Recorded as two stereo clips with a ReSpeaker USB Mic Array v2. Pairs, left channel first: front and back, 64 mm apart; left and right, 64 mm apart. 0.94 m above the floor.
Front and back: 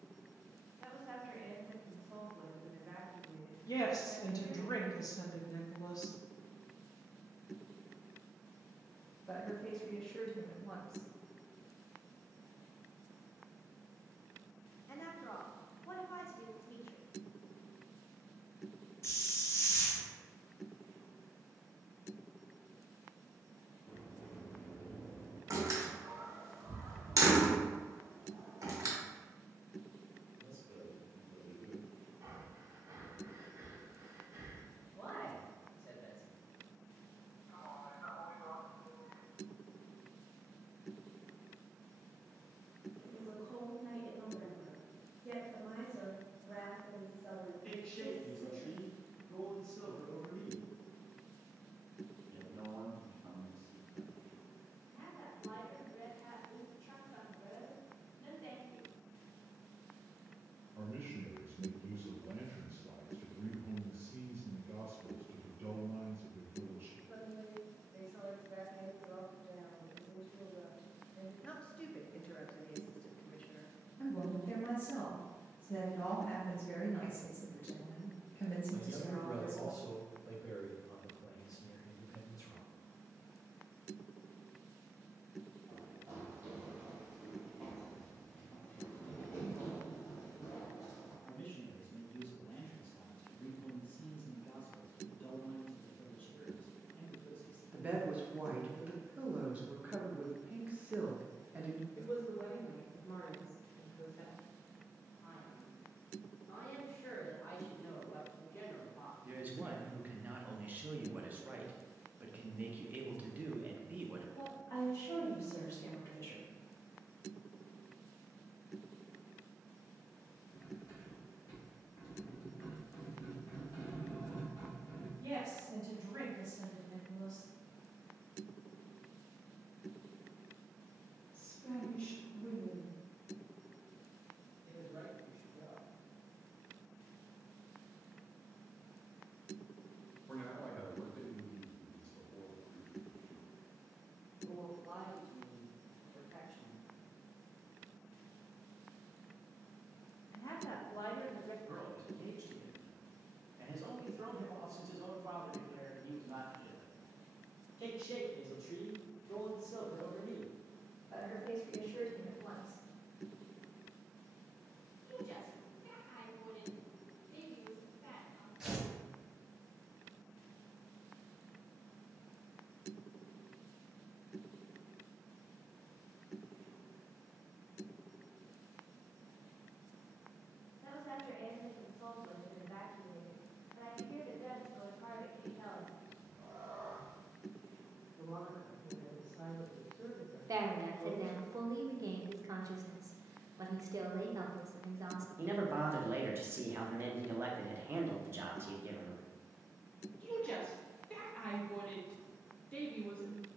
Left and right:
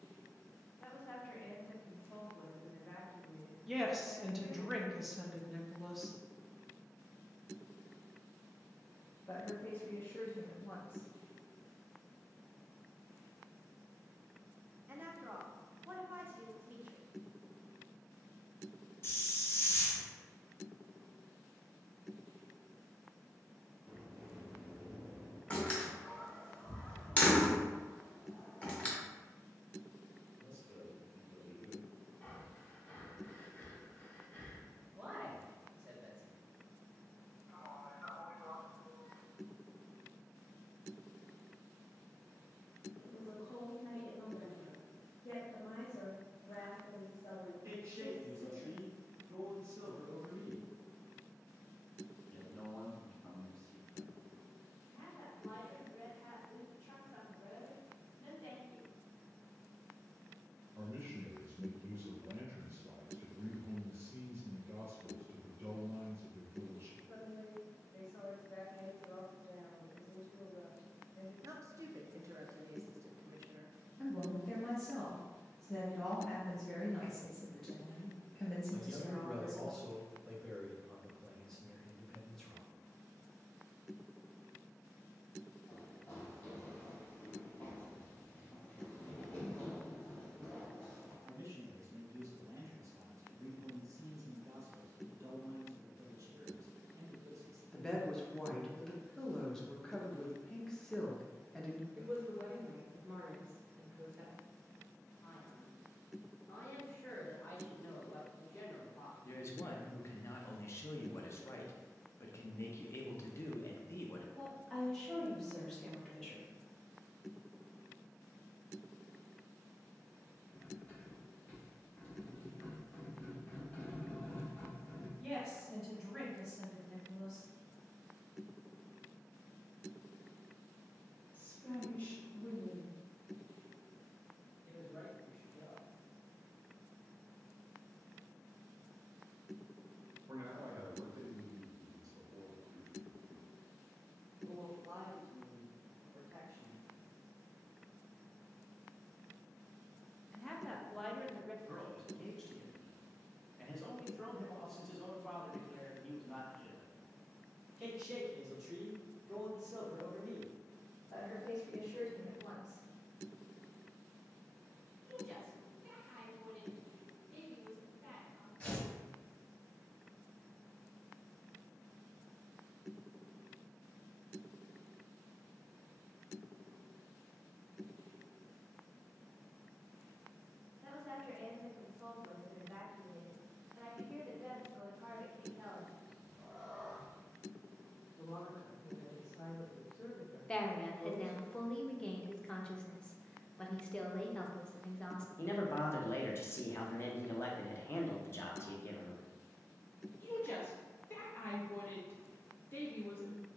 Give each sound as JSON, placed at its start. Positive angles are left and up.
{"t": 0.8, "sound": "a woman speaking", "azimuth_deg": 120, "distance_m": 0.8}
{"t": 3.7, "sound": "a woman speaking", "azimuth_deg": 0, "distance_m": 0.6}
{"t": 9.3, "sound": "a woman speaking", "azimuth_deg": 75, "distance_m": 0.5}
{"t": 14.9, "sound": "a woman speaking", "azimuth_deg": -35, "distance_m": 0.5}
{"t": 19.0, "sound": "a hiss", "azimuth_deg": 45, "distance_m": 0.5}
{"t": 23.9, "sound": "a sliding door", "azimuth_deg": -15, "distance_m": 0.7}
{"t": 25.5, "sound": "a door slam", "azimuth_deg": 155, "distance_m": 0.7}
{"t": 30.4, "sound": "a man speaking", "azimuth_deg": 150, "distance_m": 1.2}
{"t": 32.2, "sound": "breathing", "azimuth_deg": 150, "distance_m": 0.7}
{"t": 35.0, "sound": "a man speaking", "azimuth_deg": -20, "distance_m": 1.1}
{"t": 37.5, "sound": "a man speaking", "azimuth_deg": 0, "distance_m": 1.7}
{"t": 43.0, "sound": "a woman speaking", "azimuth_deg": 95, "distance_m": 1.0}
{"t": 47.6, "sound": "a man speaking", "azimuth_deg": -70, "distance_m": 1.6}
{"t": 52.3, "sound": "a man speaking", "azimuth_deg": 160, "distance_m": 1.2}
{"t": 54.9, "sound": "a woman speaking", "azimuth_deg": 50, "distance_m": 1.8}
{"t": 60.8, "sound": "a man speaking", "azimuth_deg": -125, "distance_m": 0.6}
{"t": 67.1, "sound": "a woman speaking", "azimuth_deg": 95, "distance_m": 1.0}
{"t": 71.4, "sound": "a woman speaking", "azimuth_deg": -65, "distance_m": 0.5}
{"t": 74.0, "sound": "a woman speaking", "azimuth_deg": 15, "distance_m": 0.7}
{"t": 78.7, "sound": "a man speaking", "azimuth_deg": 10, "distance_m": 1.1}
{"t": 85.7, "sound": "running footsteps", "azimuth_deg": 145, "distance_m": 1.6}
{"t": 91.2, "sound": "a man speaking", "azimuth_deg": -55, "distance_m": 1.1}
{"t": 97.7, "sound": "a woman speaking", "azimuth_deg": 155, "distance_m": 0.6}
{"t": 102.0, "sound": "a woman speaking", "azimuth_deg": -15, "distance_m": 1.2}
{"t": 105.2, "sound": "a man speaking", "azimuth_deg": 50, "distance_m": 1.0}
{"t": 109.2, "sound": "a man speaking", "azimuth_deg": 125, "distance_m": 0.5}
{"t": 114.4, "sound": "a woman speaking", "azimuth_deg": 10, "distance_m": 1.2}
{"t": 120.5, "sound": "cutlery clinking", "azimuth_deg": 25, "distance_m": 1.2}
{"t": 125.2, "sound": "a woman speaking", "azimuth_deg": 180, "distance_m": 0.8}
{"t": 131.3, "sound": "a woman speaking", "azimuth_deg": 55, "distance_m": 1.0}
{"t": 134.6, "sound": "a man speaking", "azimuth_deg": 150, "distance_m": 1.1}
{"t": 140.3, "sound": "a man speaking", "azimuth_deg": -70, "distance_m": 0.9}
{"t": 144.4, "sound": "a man speaking", "azimuth_deg": -95, "distance_m": 0.7}
{"t": 150.3, "sound": "a woman speaking", "azimuth_deg": 5, "distance_m": 0.6}
{"t": 151.6, "sound": "a man speaking", "azimuth_deg": 175, "distance_m": 1.0}
{"t": 157.8, "sound": "a man speaking", "azimuth_deg": -5, "distance_m": 1.6}
{"t": 161.1, "sound": "a woman speaking", "azimuth_deg": 80, "distance_m": 1.8}
{"t": 165.0, "sound": "a woman speaking", "azimuth_deg": 5, "distance_m": 1.2}
{"t": 168.6, "sound": "tearing paper", "azimuth_deg": 110, "distance_m": 0.7}
{"t": 180.8, "sound": "a woman speaking", "azimuth_deg": -10, "distance_m": 1.3}
{"t": 186.1, "sound": "a cat meowing", "azimuth_deg": -170, "distance_m": 0.8}
{"t": 188.2, "sound": "a woman speaking", "azimuth_deg": 60, "distance_m": 1.5}
{"t": 190.5, "sound": "a woman speaking", "azimuth_deg": 165, "distance_m": 0.5}
{"t": 195.4, "sound": "a man speaking", "azimuth_deg": 135, "distance_m": 0.6}
{"t": 200.2, "sound": "a woman speaking", "azimuth_deg": 60, "distance_m": 0.8}